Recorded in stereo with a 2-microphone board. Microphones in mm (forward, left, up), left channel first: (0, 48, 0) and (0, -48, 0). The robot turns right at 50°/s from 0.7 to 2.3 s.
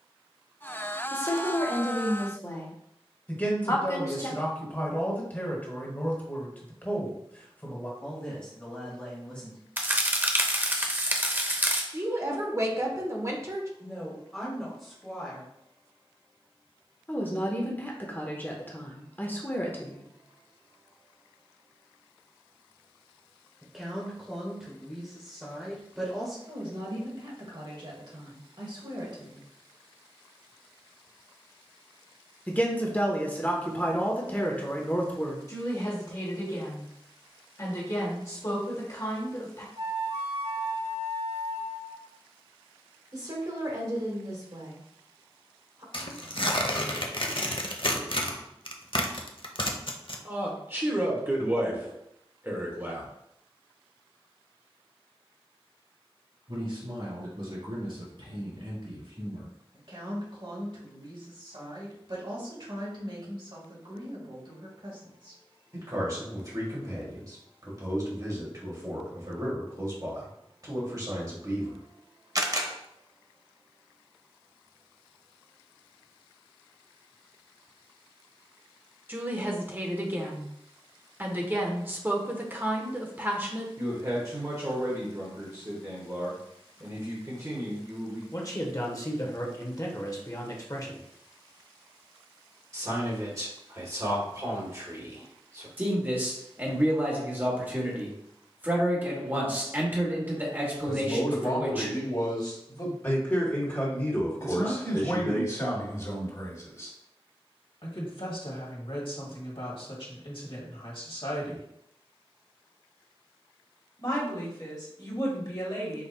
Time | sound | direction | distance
1.1 | a woman speaking | 35° left (ahead or behind) | 1.4 m
3.3 | a man speaking | 15° left (ahead or behind) | 1.3 m
8.0 | a man speaking | 15° left (ahead or behind) | 2.5 m
9.8 | a crack | 20° right (ahead or behind) | 0.6 m
11.9 | a woman speaking | 30° right (ahead or behind) | 0.8 m
13.8 | a woman speaking | centre (ahead or behind) | 1.6 m
17.1 | a woman speaking | 20° left (ahead or behind) | 0.8 m
23.6 | a woman speaking | 5° right (ahead or behind) | 1.2 m
26.5 | a woman speaking | 50° right (ahead or behind) | 1.5 m
32.5 | a man speaking | 15° left (ahead or behind) | 0.8 m
35.5 | a woman speaking | 35° left (ahead or behind) | 1.5 m
39.8 | a flute | 85° right | 1.8 m
43.1 | a woman speaking | 50° right (ahead or behind) | 2.0 m
45.9 | tearing paper | 55° left (ahead or behind) | 0.6 m
50.2 | a man speaking | 20° right (ahead or behind) | 1.2 m
56.5 | a man speaking | 60° right (ahead or behind) | 2.5 m
59.7 | a woman speaking | 55° right (ahead or behind) | 2.5 m
65.7 | a man speaking | 40° right (ahead or behind) | 1.9 m
72.3 | a camera shutter | 40° right (ahead or behind) | 0.6 m
79.1 | a woman speaking | 20° right (ahead or behind) | 0.8 m
83.8 | a man speaking | 35° right (ahead or behind) | 1.3 m
88.3 | a man speaking | 35° left (ahead or behind) | 1.0 m
92.7 | a man speaking | 35° right (ahead or behind) | 1.6 m
95.8 | a man speaking | 20° right (ahead or behind) | 1.3 m
100.9 | a man speaking | 45° left (ahead or behind) | 1.9 m
103.0 | a man speaking | 20° left (ahead or behind) | 1.4 m
104.4 | a man speaking | 35° left (ahead or behind) | 1.8 m
107.8 | a woman speaking | 60° left (ahead or behind) | 1.8 m
114.0 | a woman speaking | 40° left (ahead or behind) | 1.9 m